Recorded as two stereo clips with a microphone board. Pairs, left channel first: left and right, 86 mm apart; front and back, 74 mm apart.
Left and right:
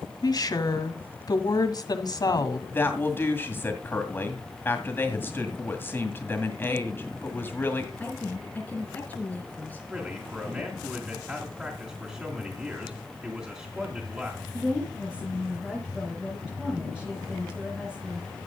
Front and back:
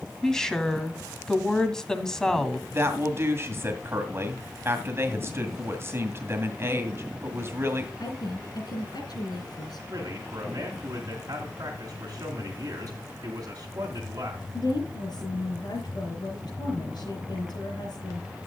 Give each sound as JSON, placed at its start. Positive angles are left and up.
{"t": 0.2, "sound": "a woman speaking", "azimuth_deg": 80, "distance_m": 1.5}
{"t": 2.7, "sound": "a woman speaking", "azimuth_deg": 145, "distance_m": 2.0}
{"t": 8.0, "sound": "a woman speaking", "azimuth_deg": 15, "distance_m": 5.0}
{"t": 9.9, "sound": "a man speaking", "azimuth_deg": -155, "distance_m": 2.5}
{"t": 14.5, "sound": "a woman speaking", "azimuth_deg": -10, "distance_m": 4.5}